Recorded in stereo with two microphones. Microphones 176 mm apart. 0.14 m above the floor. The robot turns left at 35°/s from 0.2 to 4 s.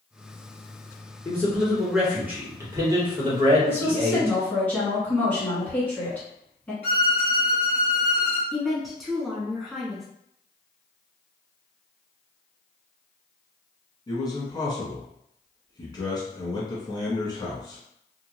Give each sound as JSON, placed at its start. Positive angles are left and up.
{"t": 1.2, "sound": "a man speaking", "azimuth_deg": 20, "distance_m": 1.6}
{"t": 3.7, "sound": "a woman speaking", "side_deg": 15, "distance_m": 1.8}
{"t": 6.8, "sound": "a violin", "side_deg": 70, "distance_m": 1.0}
{"t": 8.5, "sound": "a woman speaking", "side_deg": 0, "distance_m": 1.0}
{"t": 14.1, "sound": "a man speaking", "side_deg": 25, "distance_m": 1.2}